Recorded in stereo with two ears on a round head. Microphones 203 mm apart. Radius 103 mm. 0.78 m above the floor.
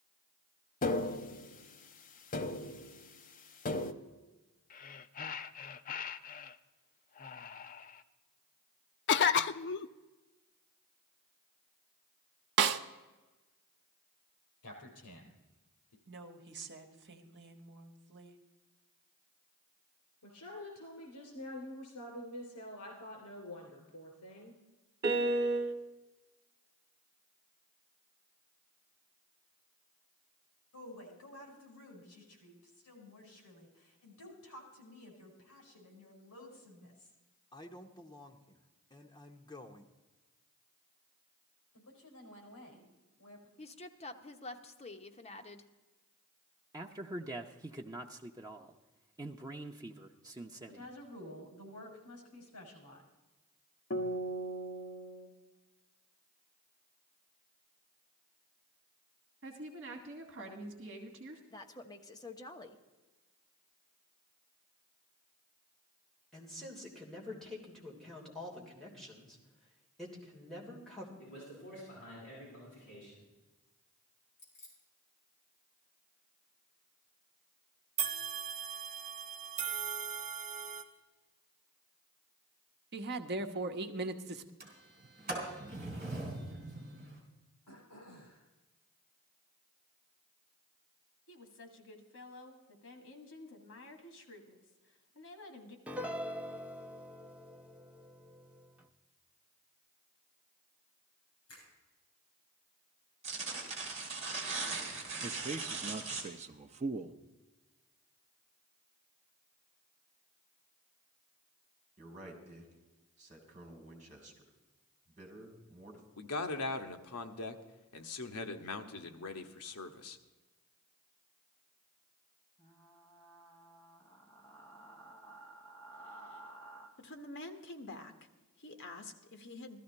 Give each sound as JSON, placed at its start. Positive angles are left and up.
{"t": 0.8, "sound": "tapping", "side_deg": 35, "distance_m": 0.7}
{"t": 4.7, "sound": "breathing", "side_deg": 40, "distance_m": 0.5}
{"t": 9.1, "sound": "a cough", "side_deg": 55, "distance_m": 0.6}
{"t": 12.6, "sound": "a snare drum", "side_deg": -50, "distance_m": 0.6}
{"t": 14.6, "sound": "a man speaking", "side_deg": 75, "distance_m": 4.0}
{"t": 16.1, "sound": "a woman speaking", "side_deg": -50, "distance_m": 1.5}
{"t": 20.2, "sound": "a woman speaking", "side_deg": 75, "distance_m": 3.0}
{"t": 25.0, "sound": "a piano", "side_deg": -45, "distance_m": 1.4}
{"t": 30.7, "sound": "a woman speaking", "side_deg": 60, "distance_m": 5.0}
{"t": 37.5, "sound": "a man speaking", "side_deg": 15, "distance_m": 0.9}
{"t": 41.7, "sound": "a woman speaking", "side_deg": 60, "distance_m": 5.0}
{"t": 43.6, "sound": "a woman speaking", "side_deg": 30, "distance_m": 0.9}
{"t": 46.7, "sound": "a man speaking", "side_deg": -15, "distance_m": 0.6}
{"t": 50.7, "sound": "a woman speaking", "side_deg": 65, "distance_m": 5.5}
{"t": 53.9, "sound": "a guitar", "side_deg": 50, "distance_m": 1.9}
{"t": 59.4, "sound": "a woman speaking", "side_deg": -45, "distance_m": 1.9}
{"t": 61.5, "sound": "a woman speaking", "side_deg": 15, "distance_m": 1.1}
{"t": 66.3, "sound": "a man speaking", "side_deg": 0, "distance_m": 3.0}
{"t": 71.2, "sound": "a man speaking", "side_deg": 40, "distance_m": 8.0}
{"t": 74.4, "sound": "keys jangling", "side_deg": 30, "distance_m": 3.5}
{"t": 78.0, "sound": "a bell", "side_deg": -35, "distance_m": 1.2}
{"t": 82.9, "sound": "a man speaking", "side_deg": -50, "distance_m": 1.0}
{"t": 84.6, "sound": "a sliding door", "side_deg": -30, "distance_m": 3.5}
{"t": 87.7, "sound": "throat clearing", "side_deg": 75, "distance_m": 6.0}
{"t": 91.3, "sound": "a woman speaking", "side_deg": 65, "distance_m": 2.0}
{"t": 95.9, "sound": "a piano", "side_deg": -5, "distance_m": 0.7}
{"t": 101.5, "sound": "a finger snap", "side_deg": 65, "distance_m": 9.0}
{"t": 103.2, "sound": "tearing paper", "side_deg": -30, "distance_m": 2.5}
{"t": 105.2, "sound": "a man speaking", "side_deg": -30, "distance_m": 0.6}
{"t": 112.0, "sound": "a man speaking", "side_deg": -30, "distance_m": 3.0}
{"t": 116.2, "sound": "a man speaking", "side_deg": 70, "distance_m": 1.2}
{"t": 122.6, "sound": "frying", "side_deg": 10, "distance_m": 2.5}
{"t": 127.0, "sound": "a woman speaking", "side_deg": 55, "distance_m": 1.4}